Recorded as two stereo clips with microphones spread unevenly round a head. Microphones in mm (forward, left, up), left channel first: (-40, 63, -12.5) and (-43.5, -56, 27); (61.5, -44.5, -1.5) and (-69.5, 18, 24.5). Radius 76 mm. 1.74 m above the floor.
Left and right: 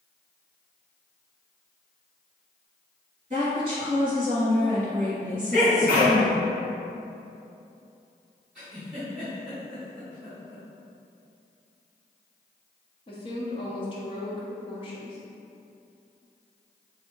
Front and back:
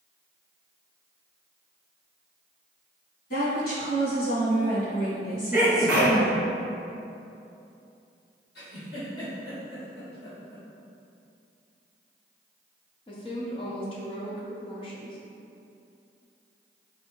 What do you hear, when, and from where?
3.3 s a woman speaking: 45° right, 1.9 m
5.5 s a sneeze: 75° left, 2.0 m
8.6 s a giggle: 15° right, 1.9 m
13.1 s a woman speaking: 30° left, 0.8 m